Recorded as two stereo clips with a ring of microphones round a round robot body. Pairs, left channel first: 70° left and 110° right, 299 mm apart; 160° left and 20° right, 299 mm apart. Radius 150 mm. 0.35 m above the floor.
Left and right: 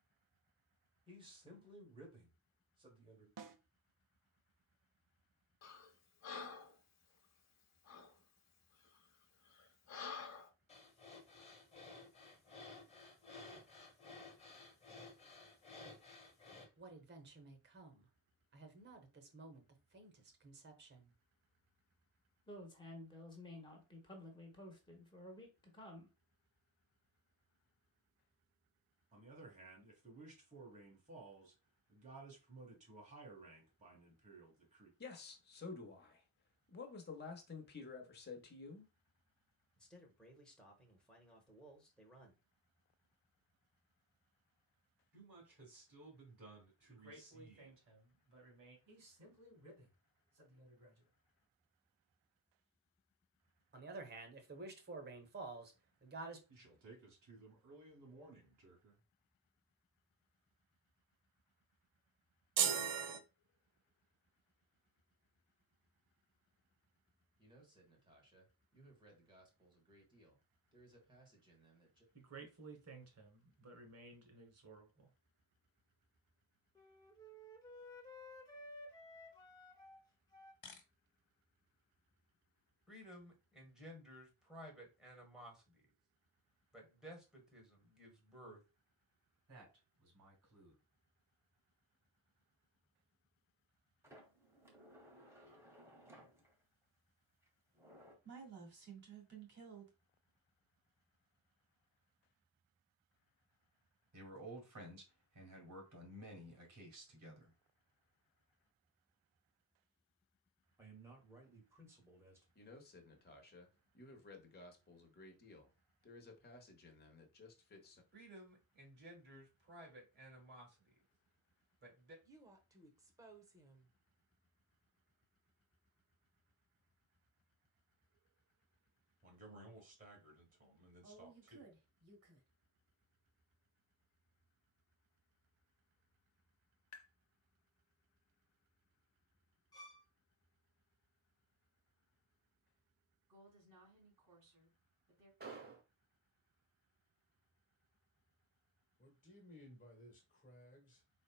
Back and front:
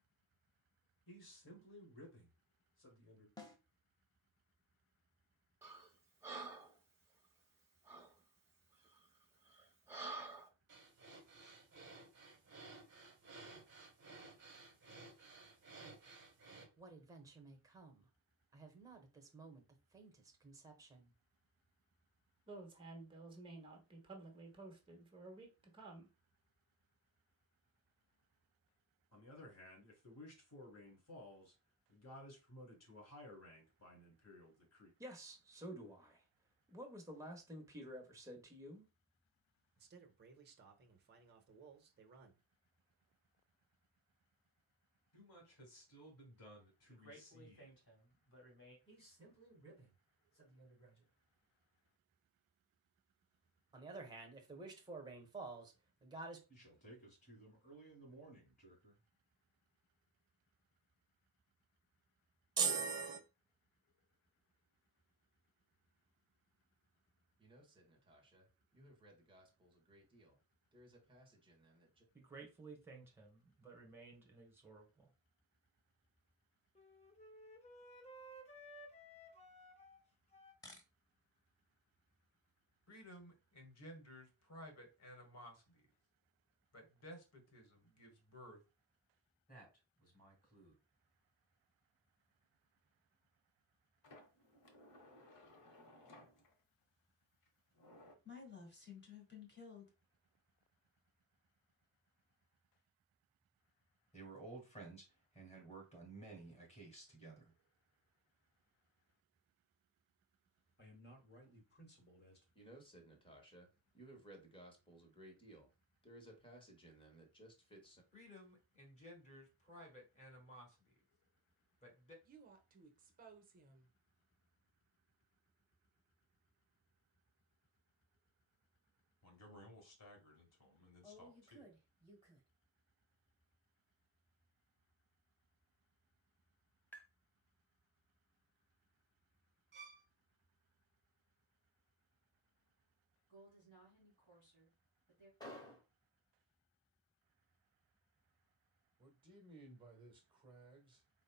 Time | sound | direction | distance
1.1 | a man speaking | straight behind | 1.6 m
3.4 | a snare drum | 125° right | 0.7 m
5.6 | breathing | 55° left | 1.1 m
10.7 | breathing | 10° left | 1.5 m
16.8 | a woman speaking | 95° right | 1.0 m
22.5 | a woman speaking | 20° left | 1.2 m
29.1 | a man speaking | 175° right | 2 m
35.0 | a man speaking | 50° left | 1.0 m
39.8 | a man speaking | 15° right | 0.9 m
45.1 | a man speaking | 170° right | 1.6 m
46.9 | a man speaking | 155° right | 3 m
48.9 | a man speaking | 135° right | 3 m
53.7 | a man speaking | 90° right | 1.0 m
56.5 | a man speaking | 135° right | 2.5 m
62.6 | a chime | 100° right | 0.7 m
67.4 | a man speaking | 65° right | 1.4 m
72.2 | a man speaking | 105° right | 1.4 m
76.8 | a flute | 125° left | 0.8 m
80.6 | a camera shutter | 80° left | 1.4 m
82.9 | a man speaking | 160° left | 1.4 m
89.5 | a man speaking | 140° right | 3 m
94.0 | a sliding door | 165° left | 1.0 m
98.2 | a woman speaking | 160° right | 1.8 m
104.1 | a man speaking | 135° right | 2 m
110.8 | a man speaking | 175° left | 1.4 m
112.5 | a man speaking | 95° left | 1.0 m
118.1 | a man speaking | 150° right | 1.9 m
122.2 | a woman speaking | 45° right | 0.9 m
129.2 | a man speaking | 175° right | 1.6 m
131.0 | a woman speaking | 135° right | 2 m
136.9 | tapping | 75° left | 0.6 m
139.7 | a violin | straight ahead | 1.0 m
143.3 | a woman speaking | 135° right | 2.5 m
145.4 | an explosion | 135° right | 1.0 m
149.0 | a man speaking | 35° left | 1.6 m